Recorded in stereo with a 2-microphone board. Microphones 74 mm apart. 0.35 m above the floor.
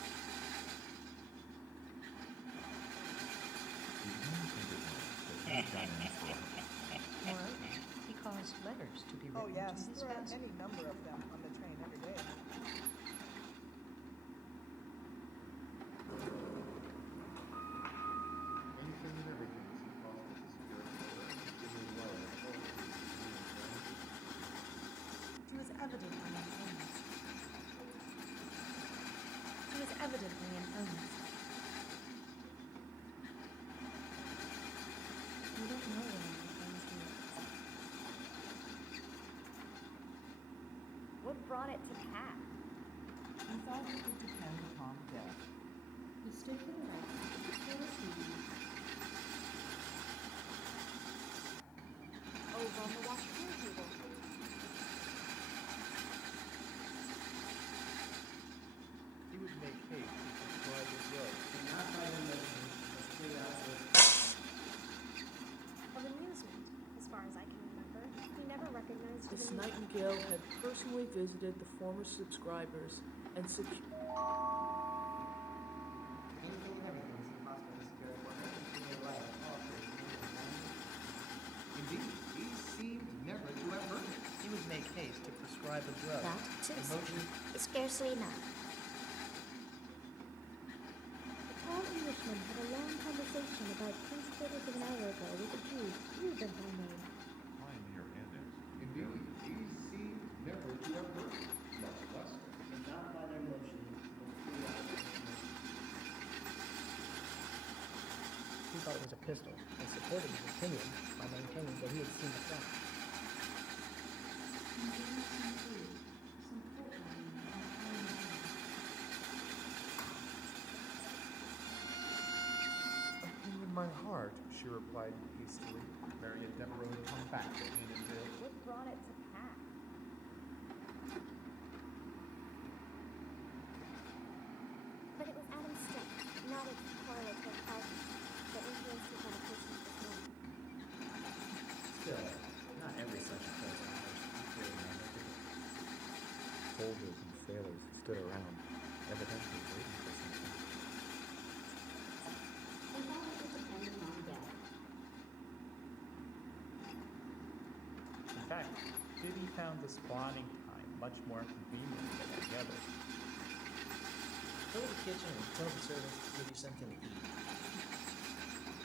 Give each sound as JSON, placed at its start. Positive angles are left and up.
{"t": 4.0, "sound": "a man speaking", "side_deg": 55, "distance_m": 2.0}
{"t": 5.5, "sound": "laughter", "side_deg": -15, "distance_m": 2.0}
{"t": 7.2, "sound": "a woman speaking", "side_deg": -10, "distance_m": 1.7}
{"t": 9.3, "sound": "a woman speaking", "side_deg": 45, "distance_m": 1.4}
{"t": 16.1, "sound": "a sliding door", "side_deg": 35, "distance_m": 4.0}
{"t": 18.8, "sound": "a man speaking", "side_deg": 70, "distance_m": 5.0}
{"t": 25.5, "sound": "a woman speaking", "side_deg": 45, "distance_m": 2.5}
{"t": 29.7, "sound": "a woman speaking", "side_deg": 10, "distance_m": 1.4}
{"t": 35.5, "sound": "a woman speaking", "side_deg": 40, "distance_m": 1.7}
{"t": 41.2, "sound": "a woman speaking", "side_deg": 20, "distance_m": 1.4}
{"t": 43.5, "sound": "a woman speaking", "side_deg": 30, "distance_m": 2.5}
{"t": 46.2, "sound": "a woman speaking", "side_deg": -60, "distance_m": 5.0}
{"t": 52.5, "sound": "a woman speaking", "side_deg": -15, "distance_m": 0.9}
{"t": 59.3, "sound": "a man speaking", "side_deg": -25, "distance_m": 1.3}
{"t": 61.5, "sound": "a man speaking", "side_deg": -75, "distance_m": 5.5}
{"t": 63.9, "sound": "breaking glass", "side_deg": 35, "distance_m": 0.6}
{"t": 65.9, "sound": "a woman speaking", "side_deg": -35, "distance_m": 1.7}
{"t": 69.3, "sound": "a woman speaking", "side_deg": -25, "distance_m": 1.0}
{"t": 73.9, "sound": "a chime", "side_deg": -45, "distance_m": 0.9}
{"t": 76.4, "sound": "a man speaking", "side_deg": -60, "distance_m": 4.0}
{"t": 81.8, "sound": "a man speaking", "side_deg": 10, "distance_m": 4.0}
{"t": 84.4, "sound": "a man speaking", "side_deg": 5, "distance_m": 2.0}
{"t": 86.2, "sound": "a woman speaking", "side_deg": 5, "distance_m": 1.2}
{"t": 91.5, "sound": "a woman speaking", "side_deg": -25, "distance_m": 1.1}
{"t": 97.5, "sound": "a man speaking", "side_deg": 10, "distance_m": 2.0}
{"t": 98.8, "sound": "a man speaking", "side_deg": -20, "distance_m": 6.5}
{"t": 102.7, "sound": "a man speaking", "side_deg": -15, "distance_m": 8.5}
{"t": 108.7, "sound": "a man speaking", "side_deg": -20, "distance_m": 0.9}
{"t": 114.8, "sound": "a woman speaking", "side_deg": -50, "distance_m": 4.0}
{"t": 120.0, "sound": "a thud", "side_deg": 45, "distance_m": 1.9}
{"t": 121.6, "sound": "a violin", "side_deg": 70, "distance_m": 3.5}
{"t": 123.2, "sound": "a man speaking", "side_deg": 40, "distance_m": 1.3}
{"t": 126.2, "sound": "a man speaking", "side_deg": -40, "distance_m": 2.5}
{"t": 128.4, "sound": "a woman speaking", "side_deg": 30, "distance_m": 1.5}
{"t": 135.1, "sound": "a woman speaking", "side_deg": 25, "distance_m": 1.0}
{"t": 141.9, "sound": "a man speaking", "side_deg": 30, "distance_m": 4.0}
{"t": 146.7, "sound": "a man speaking", "side_deg": 30, "distance_m": 1.3}
{"t": 152.9, "sound": "a woman speaking", "side_deg": -5, "distance_m": 8.0}
{"t": 158.3, "sound": "a man speaking", "side_deg": 40, "distance_m": 1.7}
{"t": 164.7, "sound": "a man speaking", "side_deg": -5, "distance_m": 1.8}